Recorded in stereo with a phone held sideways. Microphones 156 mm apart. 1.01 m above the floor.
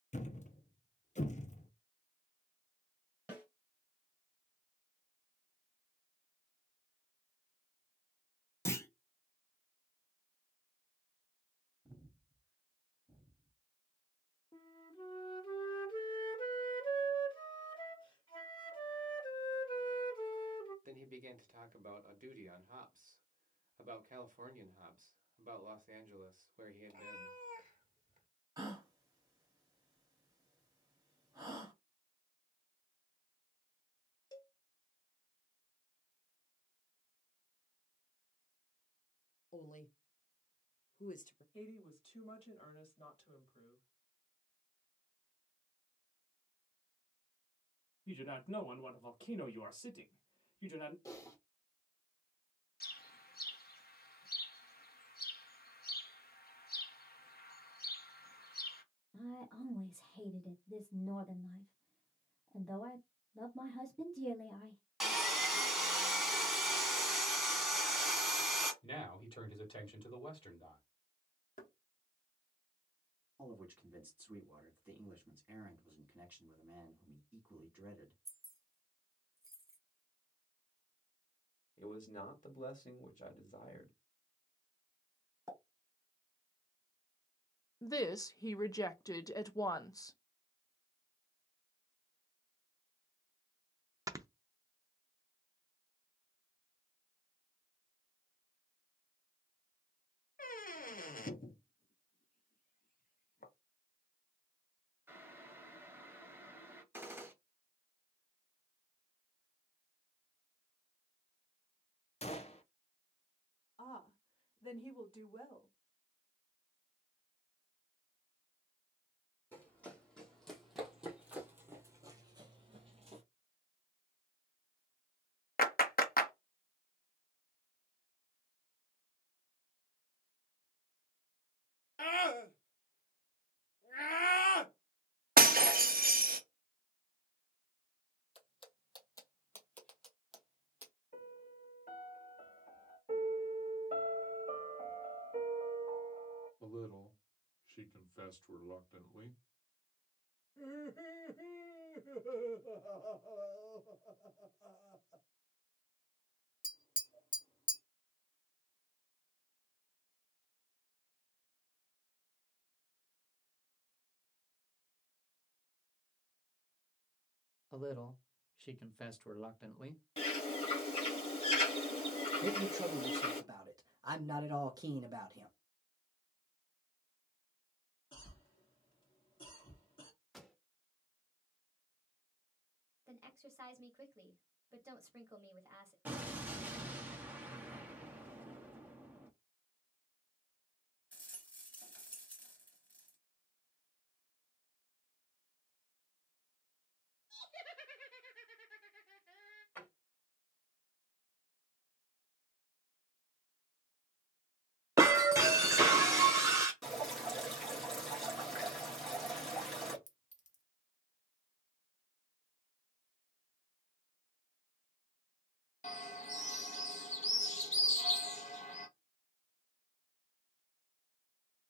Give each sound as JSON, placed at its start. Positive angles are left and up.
{"t": 0.1, "sound": "a thud", "side_deg": 50, "distance_m": 0.6}
{"t": 3.3, "sound": "a snare drum", "side_deg": -10, "distance_m": 2.5}
{"t": 8.7, "sound": "a clunk", "side_deg": 15, "distance_m": 0.6}
{"t": 11.8, "sound": "breathing", "side_deg": -15, "distance_m": 1.2}
{"t": 14.5, "sound": "a flute", "side_deg": 30, "distance_m": 1.0}
{"t": 20.9, "sound": "a man speaking", "side_deg": -55, "distance_m": 1.2}
{"t": 26.9, "sound": "a cat meowing", "side_deg": -60, "distance_m": 1.1}
{"t": 28.6, "sound": "a gasp", "side_deg": -25, "distance_m": 1.5}
{"t": 34.3, "sound": "a cowbell", "side_deg": 25, "distance_m": 0.6}
{"t": 39.5, "sound": "a woman speaking", "side_deg": 55, "distance_m": 0.6}
{"t": 41.5, "sound": "a woman speaking", "side_deg": 35, "distance_m": 2.5}
{"t": 48.1, "sound": "a man speaking", "side_deg": 40, "distance_m": 1.5}
{"t": 51.0, "sound": "typing on a keyboard", "side_deg": 20, "distance_m": 1.8}
{"t": 52.8, "sound": "a bird", "side_deg": 80, "distance_m": 0.7}
{"t": 59.1, "sound": "a woman speaking", "side_deg": 0, "distance_m": 1.2}
{"t": 65.0, "sound": "sawing", "side_deg": 0, "distance_m": 1.6}
{"t": 68.8, "sound": "a man speaking", "side_deg": 35, "distance_m": 2.5}
{"t": 71.6, "sound": "knocking", "side_deg": 60, "distance_m": 1.2}
{"t": 73.4, "sound": "a man speaking", "side_deg": -10, "distance_m": 2.0}
{"t": 78.2, "sound": "keys jangling", "side_deg": -20, "distance_m": 1.5}
{"t": 81.8, "sound": "a man speaking", "side_deg": 45, "distance_m": 1.4}
{"t": 85.5, "sound": "a pop", "side_deg": -20, "distance_m": 1.7}
{"t": 87.8, "sound": "a woman speaking", "side_deg": 20, "distance_m": 0.6}
{"t": 94.1, "sound": "snoring", "side_deg": -20, "distance_m": 0.6}
{"t": 100.4, "sound": "a squeak", "side_deg": 65, "distance_m": 0.5}
{"t": 105.1, "sound": "boiling", "side_deg": -15, "distance_m": 1.1}
{"t": 106.9, "sound": "a gunshot", "side_deg": -15, "distance_m": 0.9}
{"t": 112.2, "sound": "a gunshot", "side_deg": 40, "distance_m": 0.6}
{"t": 113.8, "sound": "a woman speaking", "side_deg": 40, "distance_m": 2.5}
{"t": 119.5, "sound": "running footsteps", "side_deg": 10, "distance_m": 2.0}
{"t": 125.6, "sound": "a clap", "side_deg": 70, "distance_m": 0.8}
{"t": 132.0, "sound": "a scream", "side_deg": 65, "distance_m": 1.1}
{"t": 135.4, "sound": "breaking glass", "side_deg": -70, "distance_m": 0.7}
{"t": 138.3, "sound": "footsteps", "side_deg": 40, "distance_m": 1.5}
{"t": 141.1, "sound": "a piano", "side_deg": 60, "distance_m": 1.3}
{"t": 143.1, "sound": "a piano", "side_deg": -45, "distance_m": 1.1}
{"t": 146.6, "sound": "a man speaking", "side_deg": 25, "distance_m": 2.0}
{"t": 150.6, "sound": "laughter", "side_deg": 20, "distance_m": 1.4}
{"t": 156.6, "sound": "tapping", "side_deg": 30, "distance_m": 1.2}
{"t": 167.7, "sound": "a man speaking", "side_deg": 5, "distance_m": 0.8}
{"t": 170.2, "sound": "a bird", "side_deg": 40, "distance_m": 1.5}
{"t": 172.4, "sound": "a man speaking", "side_deg": -25, "distance_m": 0.8}
{"t": 178.1, "sound": "a cough", "side_deg": 30, "distance_m": 1.6}
{"t": 180.3, "sound": "a pop", "side_deg": 0, "distance_m": 0.8}
{"t": 183.1, "sound": "a woman speaking", "side_deg": -15, "distance_m": 1.6}
{"t": 186.1, "sound": "an explosion", "side_deg": -10, "distance_m": 1.0}
{"t": 191.1, "sound": "a rattle", "side_deg": 10, "distance_m": 2.5}
{"t": 197.3, "sound": "laughter", "side_deg": 5, "distance_m": 2.0}
{"t": 199.8, "sound": "a drawer", "side_deg": 10, "distance_m": 2.0}
{"t": 205.0, "sound": "breaking glass", "side_deg": -20, "distance_m": 1.4}
{"t": 206.8, "sound": "dripping", "side_deg": 0, "distance_m": 1.8}
{"t": 210.1, "sound": "a clink", "side_deg": 50, "distance_m": 0.9}
{"t": 215.8, "sound": "a bird", "side_deg": 50, "distance_m": 0.8}